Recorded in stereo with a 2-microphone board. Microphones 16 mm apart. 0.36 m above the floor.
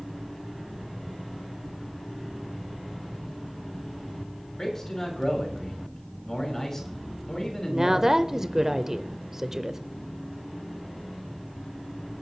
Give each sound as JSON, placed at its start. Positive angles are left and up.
{"t": 4.6, "sound": "a man speaking", "side_deg": 30, "distance_m": 5.0}
{"t": 7.7, "sound": "a woman speaking", "side_deg": -30, "distance_m": 0.9}